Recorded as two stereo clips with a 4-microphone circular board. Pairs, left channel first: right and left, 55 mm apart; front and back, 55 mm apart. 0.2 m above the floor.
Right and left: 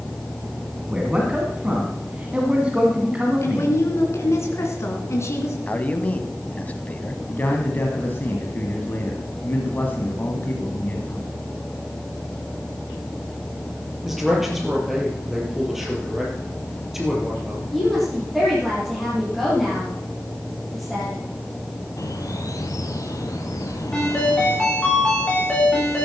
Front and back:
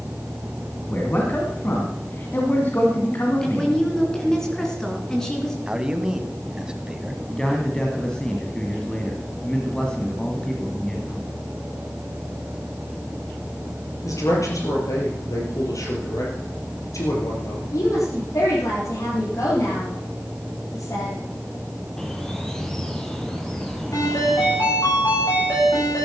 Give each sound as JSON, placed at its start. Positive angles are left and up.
{"t": 0.9, "sound": "a man speaking", "azimuth_deg": 30, "distance_m": 2.0}
{"t": 3.4, "sound": "a woman speaking", "azimuth_deg": -80, "distance_m": 2.5}
{"t": 5.7, "sound": "a man speaking", "azimuth_deg": -120, "distance_m": 1.2}
{"t": 7.3, "sound": "a man speaking", "azimuth_deg": -70, "distance_m": 1.8}
{"t": 14.0, "sound": "a man speaking", "azimuth_deg": 5, "distance_m": 4.5}
{"t": 17.7, "sound": "a woman speaking", "azimuth_deg": -5, "distance_m": 9.5}
{"t": 22.0, "sound": "a bird", "azimuth_deg": -85, "distance_m": 1.6}
{"t": 23.9, "sound": "a ringtone", "azimuth_deg": -10, "distance_m": 7.5}